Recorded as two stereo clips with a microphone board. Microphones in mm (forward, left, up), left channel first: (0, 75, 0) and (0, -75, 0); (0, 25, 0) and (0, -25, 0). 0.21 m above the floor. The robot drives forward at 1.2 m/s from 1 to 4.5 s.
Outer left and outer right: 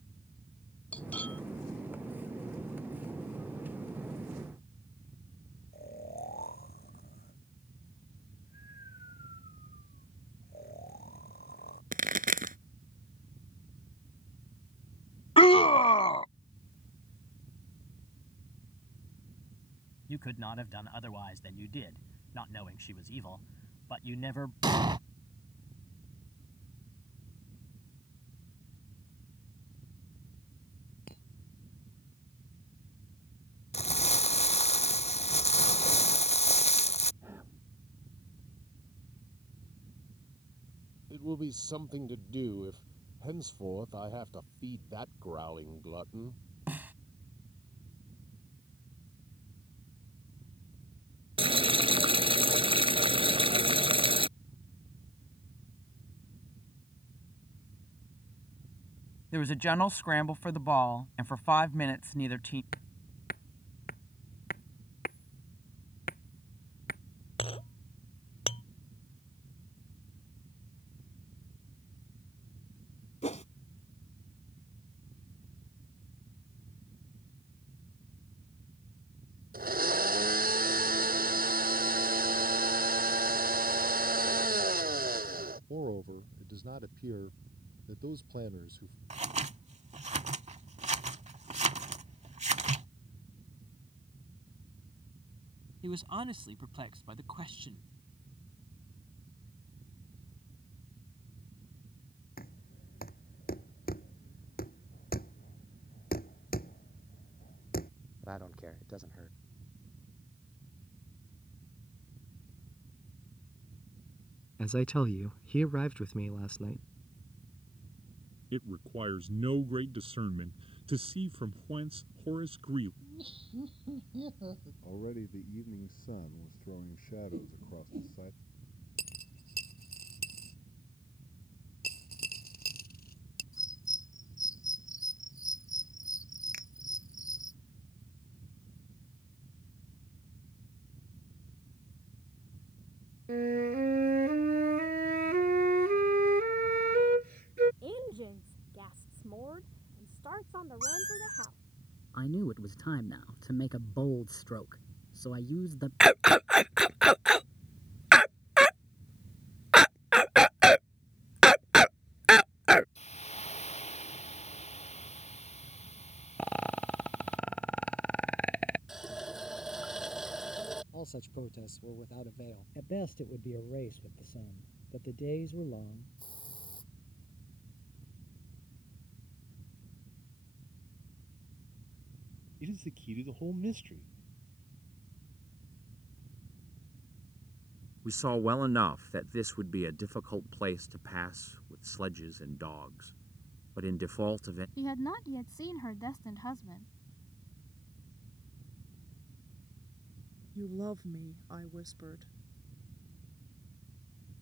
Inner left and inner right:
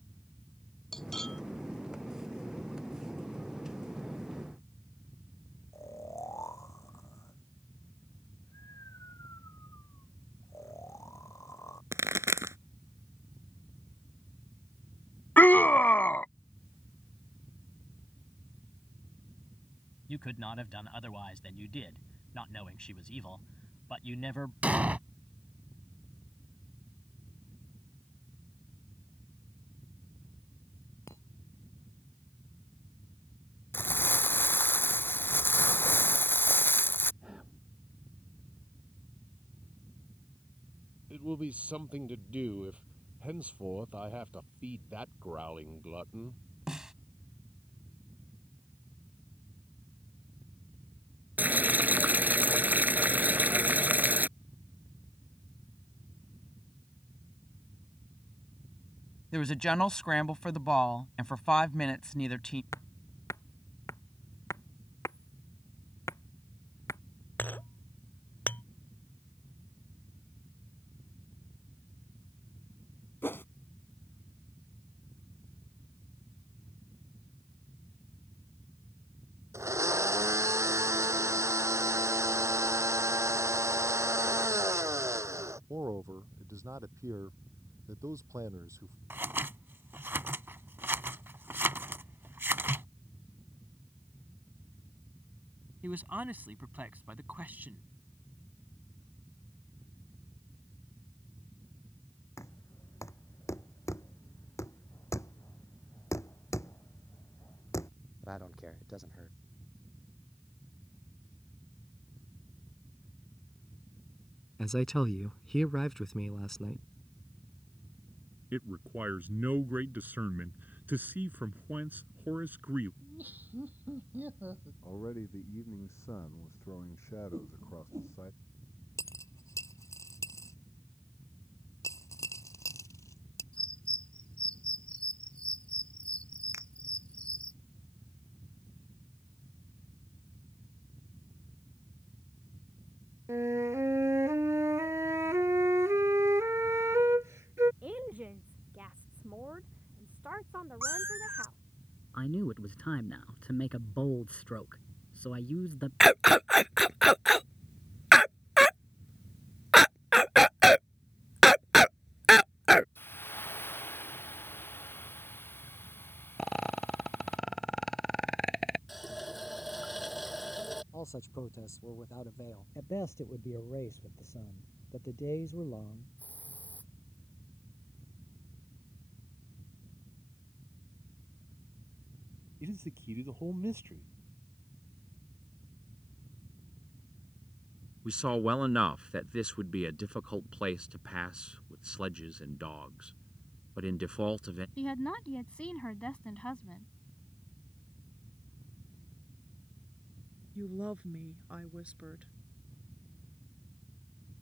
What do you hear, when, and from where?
0.9 s cutlery clinking: 10° left (ahead or behind)
5.7 s snoring: 85° left
11.9 s a pop: 65° right (ahead or behind)
15.4 s a scream: 40° left (ahead or behind)
20.1 s a man speaking: 20° left (ahead or behind)
24.6 s an explosion: 30° right (ahead or behind)
31.1 s a clink: 70° left (ahead or behind)
33.7 s crumpling: 45° left (ahead or behind)
37.2 s whispering: 15° right (ahead or behind)
41.1 s a man speaking: 25° right (ahead or behind)
46.7 s a snare drum: 10° right (ahead or behind)
51.4 s boiling: 35° right (ahead or behind)
59.3 s a woman speaking: 15° left (ahead or behind)
62.7 s hammering: 75° left (ahead or behind)
67.4 s a clink: 40° left (ahead or behind)
73.2 s a whoosh: 50° left (ahead or behind)
79.5 s a blender: 70° right (ahead or behind)
85.7 s a man speaking: 80° right
89.1 s scissors: 45° right (ahead or behind)
95.8 s a man speaking: 35° right (ahead or behind)
102.4 s knocking: 75° left (ahead or behind)
108.2 s a man speaking: 5° right (ahead or behind)
114.6 s a man speaking: 5° left (ahead or behind)
118.5 s a man speaking: 35° right (ahead or behind)
123.0 s laughter: 35° right (ahead or behind)
124.8 s a man speaking: 65° left (ahead or behind)
127.3 s a whoosh: 80° right
129.0 s a dropped coin: 85° left
133.5 s a bird: 20° left (ahead or behind)
136.5 s a finger snap: 70° right (ahead or behind)
143.3 s a flute: 70° right (ahead or behind)
147.8 s a woman speaking: 30° right (ahead or behind)
150.8 s a cat meowing: 50° right (ahead or behind)
152.1 s a man speaking: 25° left (ahead or behind)
156.0 s a dog barking: 5° right (ahead or behind)
162.9 s a hiss: 45° left (ahead or behind)
166.4 s a rattle: 10° left (ahead or behind)
168.9 s a running tap: 5° right (ahead or behind)
170.9 s a man speaking: 70° left (ahead or behind)
172.8 s a man speaking: 70° left (ahead or behind)
176.2 s a hiss: 35° left (ahead or behind)
182.6 s a man speaking: 55° right (ahead or behind)
188.1 s a man speaking: 20° right (ahead or behind)
194.8 s a woman speaking: 25° left (ahead or behind)
200.6 s a woman speaking: 25° right (ahead or behind)